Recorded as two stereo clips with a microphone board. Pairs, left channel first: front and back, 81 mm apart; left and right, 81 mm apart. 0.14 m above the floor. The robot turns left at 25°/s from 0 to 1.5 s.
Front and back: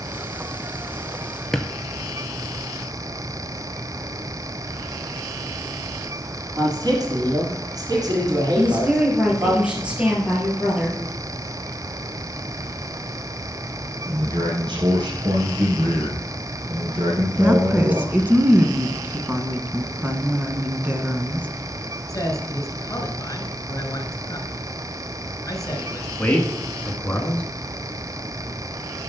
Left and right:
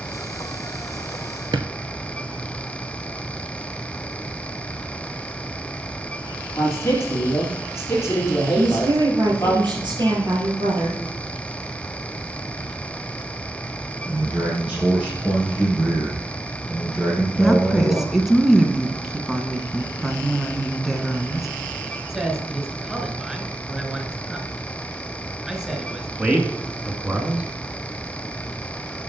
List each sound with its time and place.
1.5 s a drawer: 85° right, 0.6 m
6.6 s a man speaking: 145° left, 3.5 m
8.6 s a woman speaking: 105° right, 3 m
14.1 s a man speaking: 170° right, 5 m
17.4 s a woman speaking: 170° right, 1.1 m
22.1 s a man speaking: 10° right, 1.7 m
26.2 s a man speaking: 45° right, 1.3 m